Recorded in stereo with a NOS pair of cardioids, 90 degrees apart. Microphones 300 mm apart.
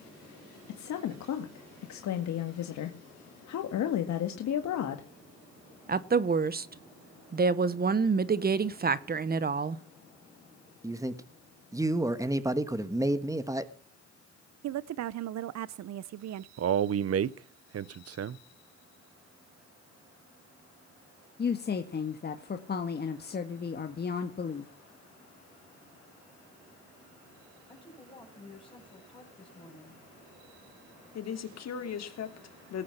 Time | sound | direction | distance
0.7 | a woman speaking | 70° left | 1.8 m
5.9 | a woman speaking | 30° right | 1.1 m
10.8 | a man speaking | 10° right | 1.6 m
14.6 | a woman speaking | 60° right | 0.7 m
16.6 | a man speaking | 55° right | 1.0 m
21.4 | a woman speaking | 35° left | 1.7 m
27.7 | a woman speaking | 15° left | 6.5 m
31.1 | a woman speaking | 60° left | 3 m